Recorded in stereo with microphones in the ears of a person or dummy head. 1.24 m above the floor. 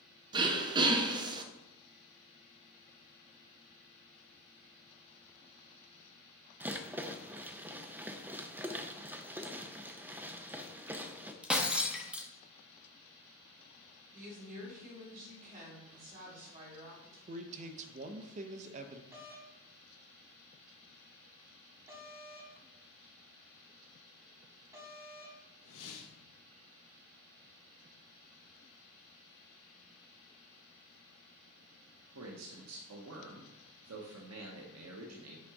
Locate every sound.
0.3 s throat clearing: 20° right (ahead or behind), 0.7 m
6.6 s a rattle: 5° right (ahead or behind), 0.6 m
11.4 s breaking glass: 5° right (ahead or behind), 1.0 m
14.1 s a woman speaking: 40° right (ahead or behind), 2.5 m
17.3 s a man speaking: 35° right (ahead or behind), 0.6 m
19.1 s a doorbell: 15° right (ahead or behind), 1.0 m
25.6 s a whoosh: 75° left (ahead or behind), 1.4 m
32.1 s a man speaking: 85° right, 0.9 m